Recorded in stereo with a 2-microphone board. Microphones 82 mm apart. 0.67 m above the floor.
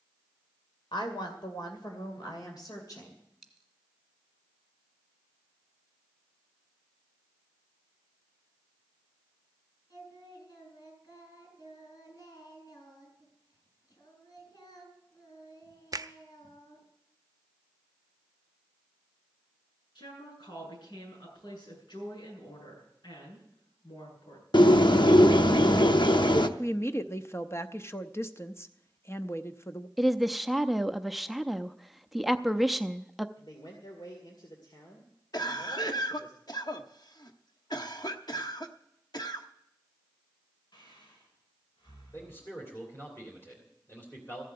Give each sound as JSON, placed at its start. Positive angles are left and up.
{"t": 0.9, "sound": "a woman speaking", "side_deg": 75, "distance_m": 2.5}
{"t": 3.4, "sound": "a dropped coin", "side_deg": 0, "distance_m": 1.5}
{"t": 9.9, "sound": "singing", "side_deg": 55, "distance_m": 5.0}
{"t": 15.9, "sound": "a finger snap", "side_deg": -50, "distance_m": 0.6}
{"t": 19.9, "sound": "a woman speaking", "side_deg": 65, "distance_m": 7.5}
{"t": 24.5, "sound": "a bird", "side_deg": 70, "distance_m": 0.7}
{"t": 26.6, "sound": "a woman speaking", "side_deg": 30, "distance_m": 0.7}
{"t": 30.0, "sound": "a woman speaking", "side_deg": 0, "distance_m": 0.5}
{"t": 33.4, "sound": "a man speaking", "side_deg": 60, "distance_m": 2.0}
{"t": 35.3, "sound": "a cough", "side_deg": 55, "distance_m": 1.0}
{"t": 40.7, "sound": "breathing", "side_deg": 70, "distance_m": 4.0}
{"t": 42.1, "sound": "a man speaking", "side_deg": 30, "distance_m": 3.0}